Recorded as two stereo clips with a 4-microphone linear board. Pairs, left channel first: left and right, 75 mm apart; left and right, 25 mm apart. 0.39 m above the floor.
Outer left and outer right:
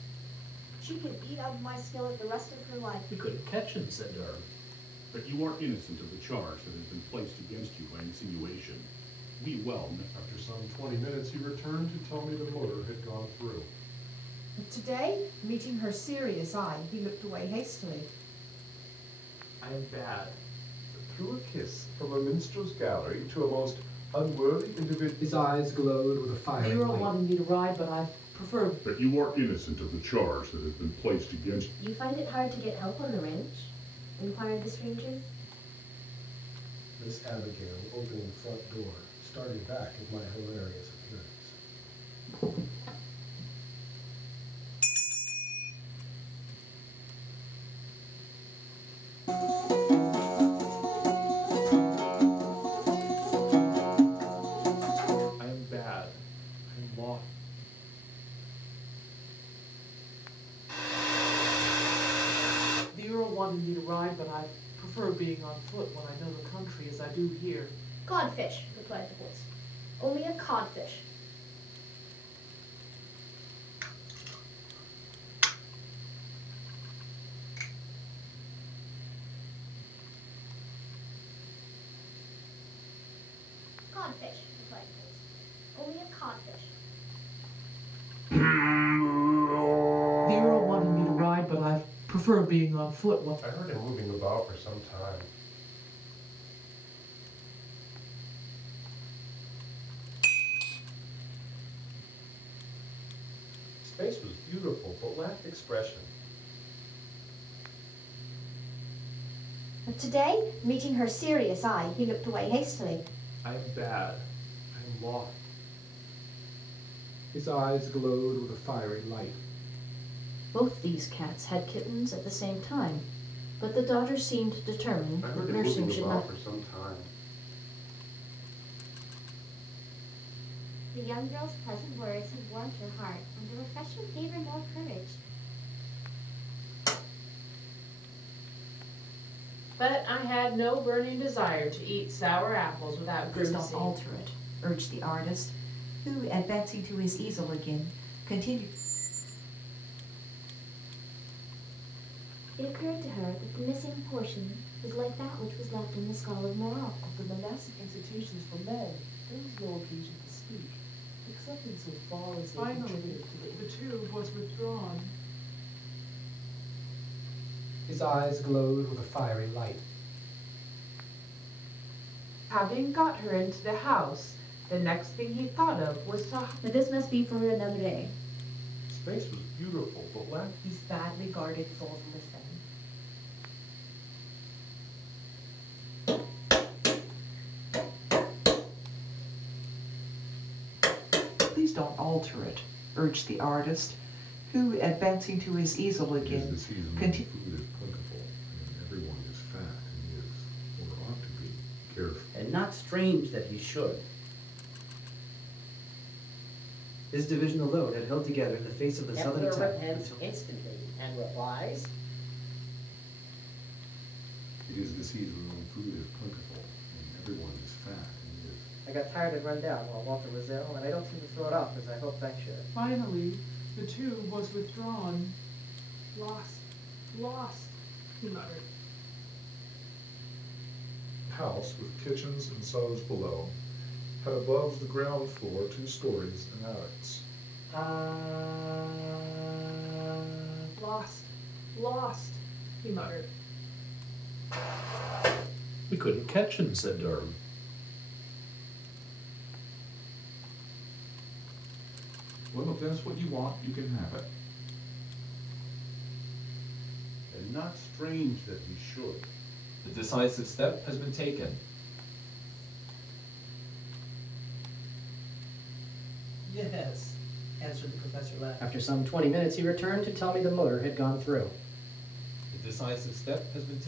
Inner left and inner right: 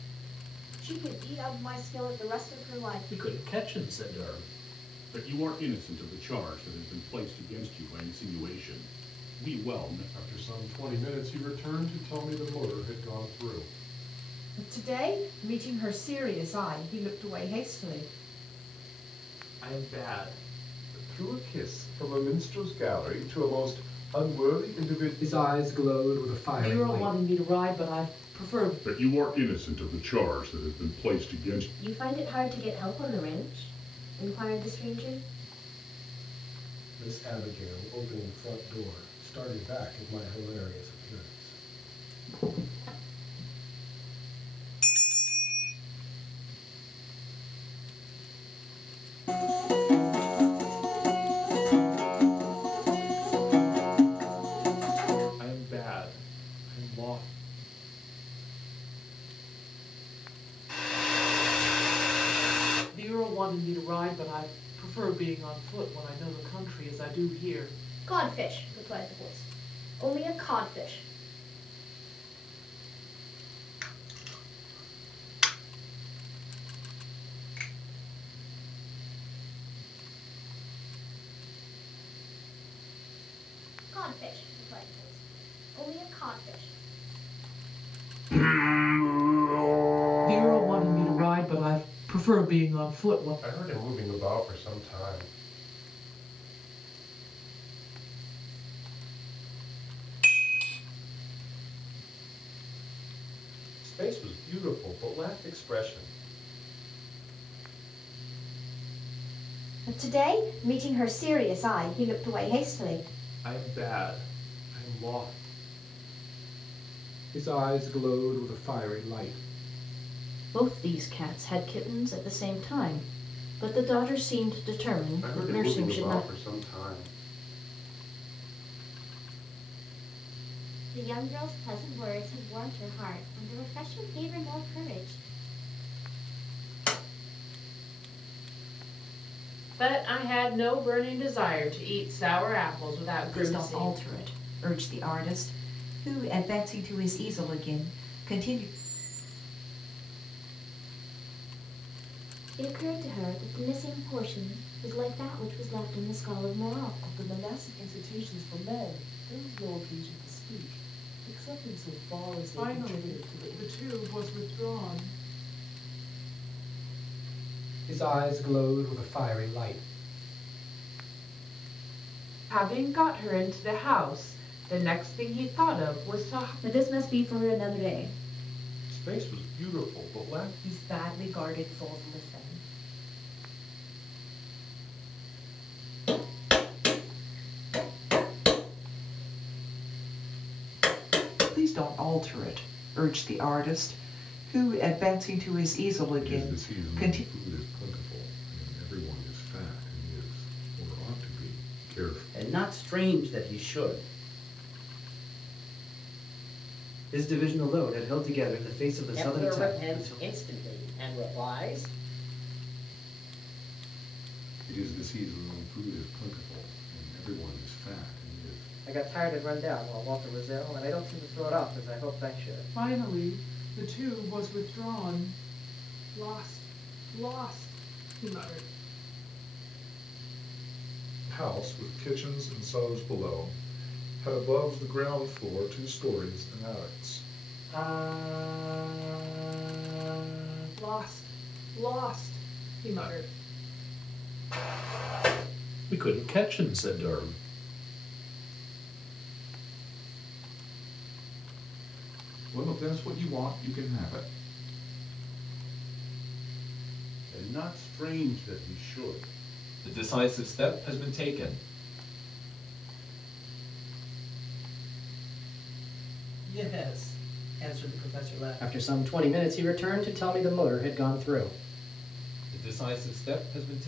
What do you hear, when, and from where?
0.8 s a woman speaking: centre (ahead or behind), 1.5 m; by 3.0 s 30° left (ahead or behind), 1.4 m
3.1 s a man speaking: 25° right (ahead or behind), 1.5 m
5.1 s a man speaking: 5° right (ahead or behind), 0.8 m
10.1 s a man speaking: centre (ahead or behind), 1.6 m
14.6 s a woman speaking: 30° right (ahead or behind), 0.9 m
19.6 s a man speaking: 30° right (ahead or behind), 1.7 m
20.9 s a man speaking: 10° right (ahead or behind), 1.6 m
25.2 s a man speaking: 25° left (ahead or behind), 1.6 m
26.6 s a woman speaking: 25° left (ahead or behind), 1.5 m
28.9 s a man speaking: 40° left (ahead or behind), 1.4 m
31.8 s a woman speaking: 30° left (ahead or behind), 1.6 m
37.0 s a man speaking: 10° right (ahead or behind), 1.6 m
42.3 s a crack: 10° left (ahead or behind), 0.5 m
44.8 s a bell: 20° left (ahead or behind), 0.9 m
49.3 s a guitar: 80° left, 0.9 m
55.4 s a man speaking: 5° right (ahead or behind), 0.9 m
60.7 s a hair dryer: 15° left (ahead or behind), 1.7 m
62.9 s a woman speaking: 40° left (ahead or behind), 1.1 m
68.1 s a woman speaking: 20° left (ahead or behind), 1.4 m
73.8 s a camera shutter: 25° right (ahead or behind), 0.7 m
77.6 s a finger snap: 50° left (ahead or behind), 1.6 m
83.9 s a woman speaking: 25° left (ahead or behind), 1.5 m
88.3 s singing: 10° left (ahead or behind), 1.0 m
90.2 s a woman speaking: 35° right (ahead or behind), 1.1 m
93.4 s a man speaking: 15° left (ahead or behind), 1.5 m
100.2 s a chime: 85° left, 0.9 m
103.8 s a man speaking: 20° left (ahead or behind), 1.6 m
109.9 s a woman speaking: 5° left (ahead or behind), 1.5 m
113.4 s a man speaking: 35° right (ahead or behind), 1.4 m
117.3 s a man speaking: 30° right (ahead or behind), 1.5 m
120.5 s a woman speaking: 30° left (ahead or behind), 0.8 m
125.2 s a man speaking: 20° left (ahead or behind), 0.8 m
130.9 s a woman speaking: 10° left (ahead or behind), 0.8 m
136.9 s a sliding door: 50° left (ahead or behind), 0.8 m
139.8 s a woman speaking: 50° left (ahead or behind), 1.3 m
143.3 s a woman speaking: 25° left (ahead or behind), 1.1 m
148.8 s a squeak: 15° left (ahead or behind), 1.2 m
152.6 s a woman speaking: 20° right (ahead or behind), 0.9 m
157.0 s a woman speaking: 20° right (ahead or behind), 1.4 m
162.6 s a woman speaking: 15° right (ahead or behind), 1.1 m
167.9 s a man speaking: 15° left (ahead or behind), 1.8 m
172.5 s a woman speaking: 10° right (ahead or behind), 1.4 m
176.6 s a woman speaking: 10° right (ahead or behind), 0.9 m
178.9 s a man speaking: 35° left (ahead or behind), 0.9 m
180.6 s a woman speaking: 25° right (ahead or behind), 1.4 m
186.1 s hammering: 45° left (ahead or behind), 1.6 m
191.5 s a woman speaking: 25° right (ahead or behind), 0.9 m
196.2 s a man speaking: 10° right (ahead or behind), 1.2 m
202.3 s a man speaking: 25° right (ahead or behind), 0.9 m
207.1 s a man speaking: 20° left (ahead or behind), 0.9 m
209.2 s a man speaking: 35° left (ahead or behind), 0.9 m
214.7 s a man speaking: 50° left (ahead or behind), 1.2 m
218.9 s a man speaking: 35° right (ahead or behind), 1.1 m
222.8 s a woman speaking: 15° left (ahead or behind), 1.2 m
226.2 s a woman speaking: 30° right (ahead or behind), 1.3 m
231.3 s a man speaking: 20° right (ahead or behind), 1.0 m
237.7 s a trumpet: 10° left (ahead or behind), 1.6 m
240.8 s a woman speaking: 30° left (ahead or behind), 1.3 m
244.5 s a sliding door: 30° left (ahead or behind), 1.4 m
245.9 s a man speaking: 10° left (ahead or behind), 0.8 m
252.5 s a woman speaking: 5° right (ahead or behind), 1.8 m
257.3 s a man speaking: 10° left (ahead or behind), 1.5 m
259.8 s a man speaking: 30° left (ahead or behind), 1.3 m
266.5 s a man speaking: 15° left (ahead or behind), 1.9 m
268.6 s a man speaking: 15° left (ahead or behind), 0.8 m
272.5 s a man speaking: 10° right (ahead or behind), 0.9 m